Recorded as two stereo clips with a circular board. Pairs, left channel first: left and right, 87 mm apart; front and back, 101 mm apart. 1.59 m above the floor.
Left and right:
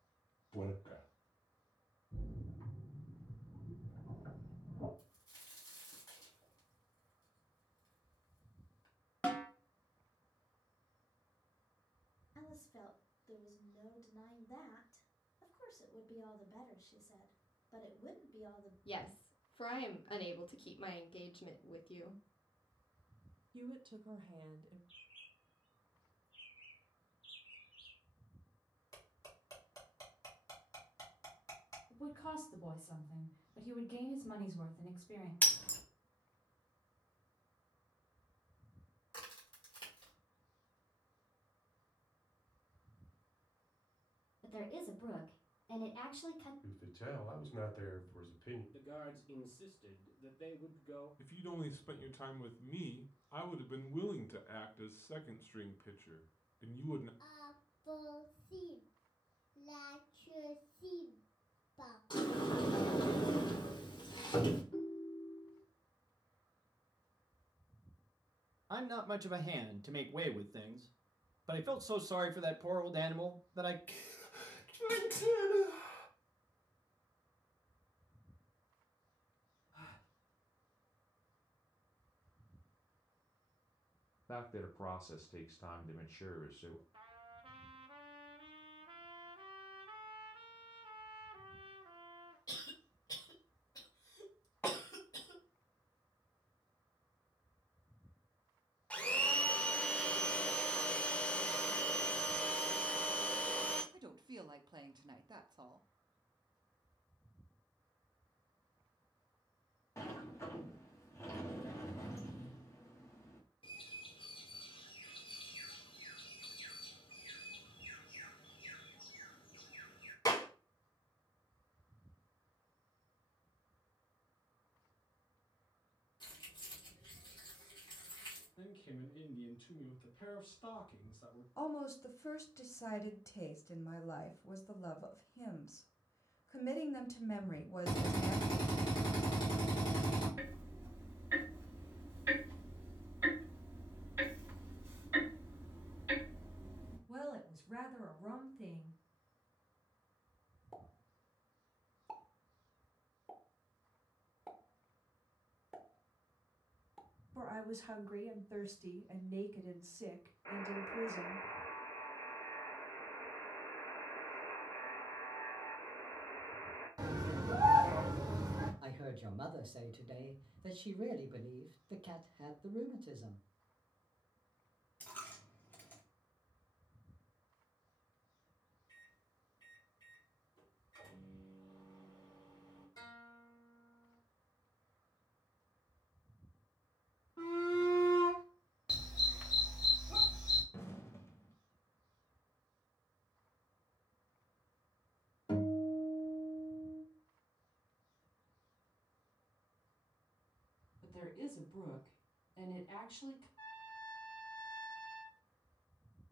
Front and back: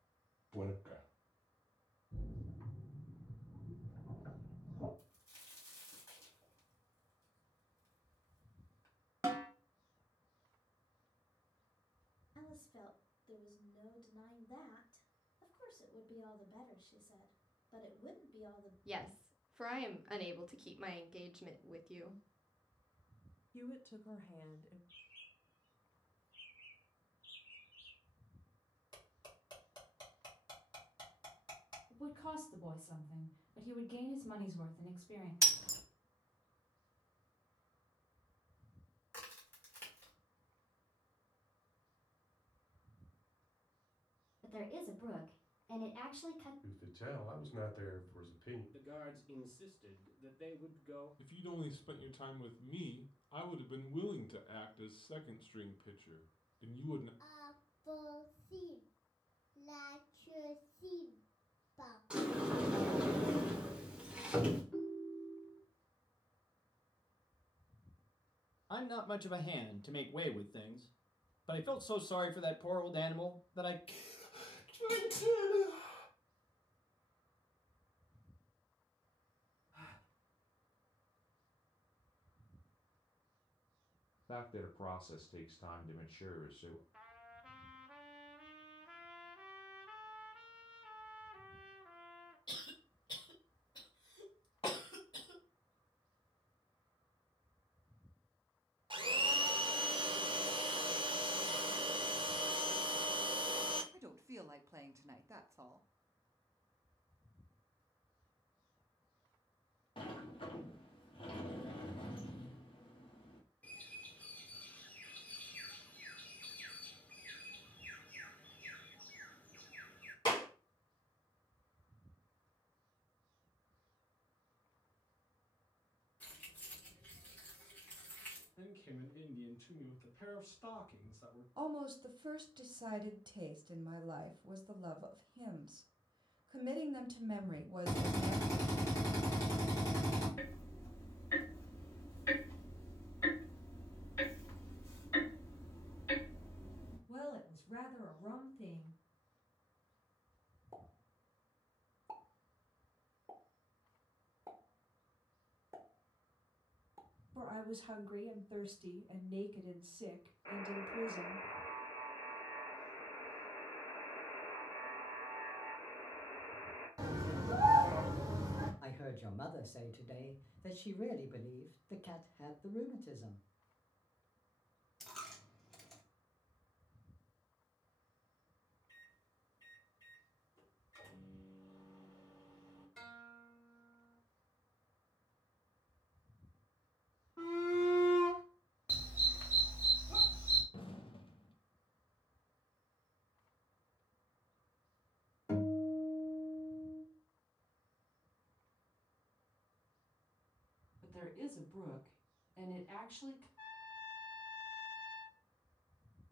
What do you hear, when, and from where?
0.5 s a man speaking: 100° left, 1.3 m
2.1 s a splash: 50° left, 3 m
5.0 s a crack: 55° left, 2.5 m
9.2 s a snare drum: 150° left, 0.9 m
12.3 s a woman speaking: 40° left, 1.3 m
18.9 s a woman speaking: 95° left, 0.7 m
23.5 s a woman speaking: 70° right, 0.7 m
24.9 s a bird: 70° left, 1.5 m
28.9 s cutlery clinking: 40° left, 2.5 m
31.9 s a woman speaking: 45° left, 1.6 m
35.4 s breaking glass: 145° left, 0.8 m
39.1 s a crack: 70° left, 1.7 m
44.4 s a woman speaking: 75° left, 1.4 m
46.6 s a man speaking: 45° left, 1.7 m
48.7 s a man speaking: 85° left, 2.5 m
51.2 s a man speaking: 25° left, 0.7 m
57.2 s singing: 55° left, 0.8 m
62.1 s a sliding door: 100° left, 0.8 m
64.7 s a ringtone: 80° left, 1.4 m
68.7 s a man speaking: 45° right, 0.6 m
73.9 s a sneeze: 20° left, 1.2 m
79.7 s a gasp: 60° left, 3 m
84.3 s a man speaking: 30° left, 0.5 m
86.9 s a trumpet: 95° right, 0.7 m
92.5 s a cough: 45° left, 1.9 m
94.6 s hammering: 20° left, 1.5 m
98.9 s a blender: 160° left, 0.6 m
103.9 s a woman speaking: 120° right, 0.6 m
110.0 s a sliding door: 30° left, 1.1 m
113.6 s a bird: 75° left, 0.5 m
120.2 s a clap: 40° left, 2 m
126.2 s keys jangling: 70° left, 1.3 m
128.6 s a man speaking: 65° left, 1.8 m
131.6 s a woman speaking: 140° left, 0.7 m
137.9 s a drill: 55° left, 2.5 m
140.4 s ticking: 50° right, 1.2 m
147.1 s a woman speaking: 5° right, 1.2 m
150.7 s a pop: 170° right, 0.7 m
157.3 s a woman speaking: 150° right, 0.9 m
160.4 s a buzzer: 45° left, 1.4 m
167.0 s a scream: 130° right, 1.0 m
168.8 s a man speaking: 70° right, 0.8 m
175.0 s a dropped coin: 80° left, 0.9 m
178.9 s a microwave: 50° left, 3 m
183.0 s a guitar: 80° left, 1.4 m
187.4 s a shout: 55° left, 1.4 m
188.9 s a dog barking: 150° right, 1.2 m
190.7 s an explosion: 30° left, 0.6 m
195.5 s a guitar: 65° left, 1.4 m
201.0 s a woman speaking: 75° left, 3 m
203.6 s a trumpet: 60° left, 2.5 m